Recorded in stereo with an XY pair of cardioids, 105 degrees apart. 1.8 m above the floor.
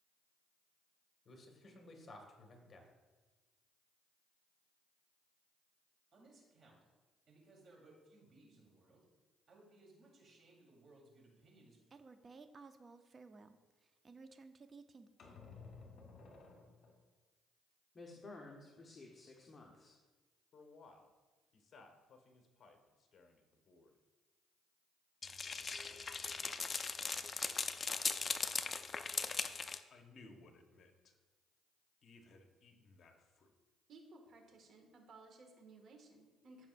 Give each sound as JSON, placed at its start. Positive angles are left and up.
{"t": 1.2, "sound": "a man speaking", "azimuth_deg": 35, "distance_m": 2.0}
{"t": 6.1, "sound": "a man speaking", "azimuth_deg": -45, "distance_m": 3.5}
{"t": 11.9, "sound": "a woman speaking", "azimuth_deg": -35, "distance_m": 0.8}
{"t": 15.2, "sound": "a squeak", "azimuth_deg": 55, "distance_m": 2.0}
{"t": 17.9, "sound": "a woman speaking", "azimuth_deg": 30, "distance_m": 1.2}
{"t": 20.5, "sound": "a man speaking", "azimuth_deg": 45, "distance_m": 1.5}
{"t": 25.2, "sound": "frying", "azimuth_deg": 30, "distance_m": 0.5}
{"t": 29.9, "sound": "a man speaking", "azimuth_deg": 55, "distance_m": 1.2}
{"t": 33.9, "sound": "a woman speaking", "azimuth_deg": -55, "distance_m": 2.0}